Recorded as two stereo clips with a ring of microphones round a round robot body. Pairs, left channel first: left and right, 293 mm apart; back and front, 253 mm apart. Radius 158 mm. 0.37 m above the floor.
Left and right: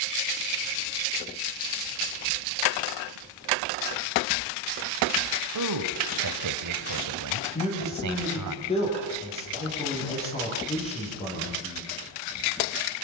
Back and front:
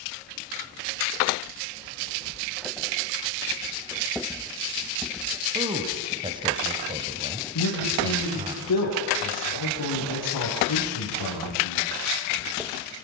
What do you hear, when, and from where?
5.5 s a man speaking: 75° right, 2.0 m
7.5 s a man speaking: 160° left, 9 m